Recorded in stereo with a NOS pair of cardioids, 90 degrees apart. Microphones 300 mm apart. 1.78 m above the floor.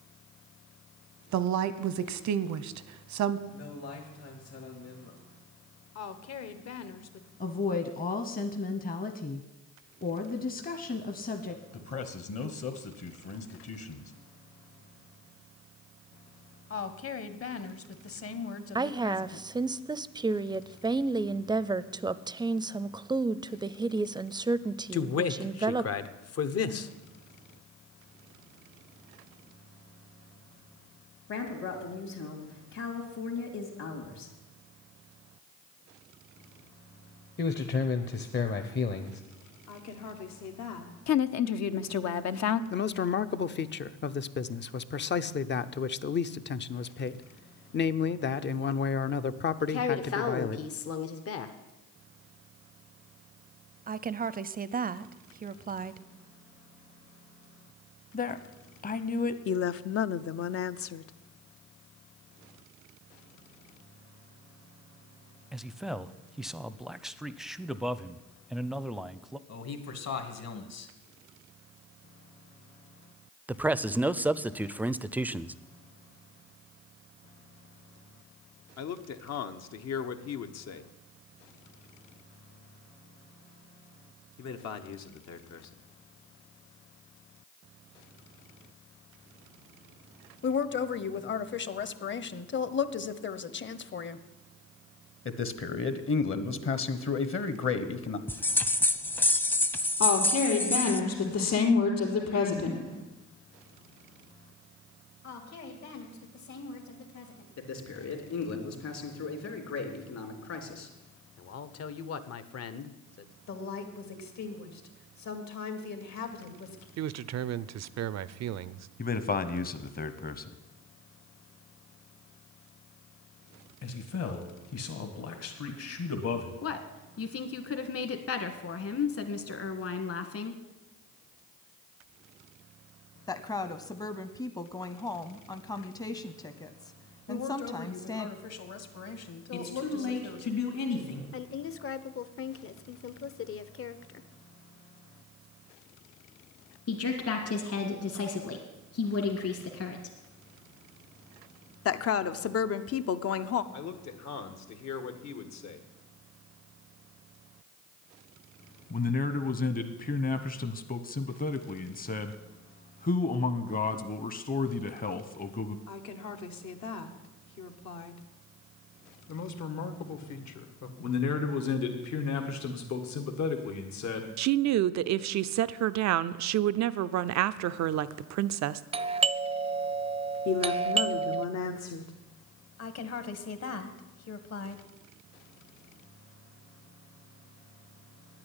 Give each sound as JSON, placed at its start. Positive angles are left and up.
{"t": 1.3, "sound": "a woman speaking", "azimuth_deg": -70, "distance_m": 1.0}
{"t": 3.5, "sound": "a man speaking", "azimuth_deg": 60, "distance_m": 2.0}
{"t": 6.0, "sound": "a woman speaking", "azimuth_deg": 60, "distance_m": 1.4}
{"t": 7.4, "sound": "a woman speaking", "azimuth_deg": 30, "distance_m": 1.0}
{"t": 11.7, "sound": "a man speaking", "azimuth_deg": 50, "distance_m": 1.4}
{"t": 16.7, "sound": "a woman speaking", "azimuth_deg": 50, "distance_m": 1.4}
{"t": 18.8, "sound": "a woman speaking", "azimuth_deg": -15, "distance_m": 0.6}
{"t": 24.9, "sound": "a man speaking", "azimuth_deg": 55, "distance_m": 1.1}
{"t": 31.3, "sound": "a woman speaking", "azimuth_deg": 65, "distance_m": 3.0}
{"t": 37.4, "sound": "a man speaking", "azimuth_deg": 35, "distance_m": 1.0}
{"t": 39.7, "sound": "a woman speaking", "azimuth_deg": 70, "distance_m": 1.4}
{"t": 41.1, "sound": "a woman speaking", "azimuth_deg": 65, "distance_m": 0.9}
{"t": 42.7, "sound": "a man speaking", "azimuth_deg": 35, "distance_m": 0.7}
{"t": 49.6, "sound": "a woman speaking", "azimuth_deg": 50, "distance_m": 1.0}
{"t": 53.9, "sound": "a woman speaking", "azimuth_deg": -30, "distance_m": 0.7}
{"t": 58.1, "sound": "a woman speaking", "azimuth_deg": 30, "distance_m": 1.0}
{"t": 59.5, "sound": "a woman speaking", "azimuth_deg": 50, "distance_m": 0.7}
{"t": 65.5, "sound": "a man speaking", "azimuth_deg": 0, "distance_m": 0.7}
{"t": 69.5, "sound": "a man speaking", "azimuth_deg": 60, "distance_m": 2.5}
{"t": 73.5, "sound": "a man speaking", "azimuth_deg": -5, "distance_m": 0.5}
{"t": 78.8, "sound": "a man speaking", "azimuth_deg": 65, "distance_m": 1.1}
{"t": 84.4, "sound": "a man speaking", "azimuth_deg": 65, "distance_m": 1.3}
{"t": 90.4, "sound": "a woman speaking", "azimuth_deg": 40, "distance_m": 1.1}
{"t": 95.2, "sound": "a man speaking", "azimuth_deg": 45, "distance_m": 1.2}
{"t": 98.3, "sound": "a bell", "azimuth_deg": 5, "distance_m": 0.8}
{"t": 100.0, "sound": "a woman speaking", "azimuth_deg": 55, "distance_m": 3.5}
{"t": 105.2, "sound": "a woman speaking", "azimuth_deg": 70, "distance_m": 2.5}
{"t": 107.6, "sound": "a man speaking", "azimuth_deg": 60, "distance_m": 3.0}
{"t": 111.4, "sound": "a man speaking", "azimuth_deg": 55, "distance_m": 1.2}
{"t": 113.5, "sound": "a woman speaking", "azimuth_deg": 70, "distance_m": 2.5}
{"t": 117.0, "sound": "a man speaking", "azimuth_deg": -65, "distance_m": 0.6}
{"t": 119.0, "sound": "a man speaking", "azimuth_deg": 30, "distance_m": 1.0}
{"t": 123.8, "sound": "a man speaking", "azimuth_deg": 55, "distance_m": 1.9}
{"t": 126.6, "sound": "a woman speaking", "azimuth_deg": 50, "distance_m": 1.9}
{"t": 133.3, "sound": "a woman speaking", "azimuth_deg": 10, "distance_m": 0.8}
{"t": 137.3, "sound": "a woman speaking", "azimuth_deg": 60, "distance_m": 2.0}
{"t": 139.5, "sound": "a man speaking", "azimuth_deg": 65, "distance_m": 3.5}
{"t": 141.3, "sound": "a woman speaking", "azimuth_deg": 50, "distance_m": 1.0}
{"t": 146.9, "sound": "a woman speaking", "azimuth_deg": 55, "distance_m": 2.0}
{"t": 151.8, "sound": "a woman speaking", "azimuth_deg": 50, "distance_m": 0.8}
{"t": 153.7, "sound": "a man speaking", "azimuth_deg": 65, "distance_m": 1.7}
{"t": 158.9, "sound": "a man speaking", "azimuth_deg": 30, "distance_m": 1.0}
{"t": 165.9, "sound": "a woman speaking", "azimuth_deg": 70, "distance_m": 1.4}
{"t": 169.3, "sound": "a man speaking", "azimuth_deg": 70, "distance_m": 2.0}
{"t": 171.0, "sound": "a man speaking", "azimuth_deg": 70, "distance_m": 1.6}
{"t": 174.4, "sound": "a woman speaking", "azimuth_deg": -65, "distance_m": 0.5}
{"t": 178.9, "sound": "a doorbell", "azimuth_deg": -20, "distance_m": 0.6}
{"t": 180.4, "sound": "a woman speaking", "azimuth_deg": 60, "distance_m": 1.1}
{"t": 182.8, "sound": "a woman speaking", "azimuth_deg": 55, "distance_m": 1.8}